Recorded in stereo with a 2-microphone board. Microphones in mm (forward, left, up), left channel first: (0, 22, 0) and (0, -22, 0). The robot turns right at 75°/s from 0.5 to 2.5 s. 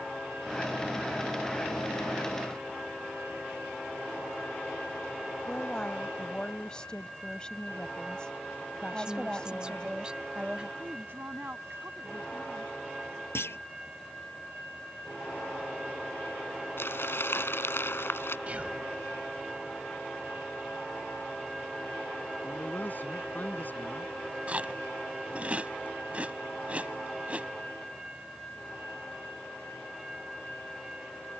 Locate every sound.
5.5 s a woman speaking: 20° left (ahead or behind)
8.9 s a woman speaking: 20° right (ahead or behind)
10.8 s a woman speaking: 55° right (ahead or behind)
13.3 s a clunk: 75° left (ahead or behind)
16.8 s crumpling: 65° left (ahead or behind)
18.5 s whispering: 35° right (ahead or behind)
22.4 s a man speaking: 45° left (ahead or behind)
24.5 s chewing: 35° right (ahead or behind)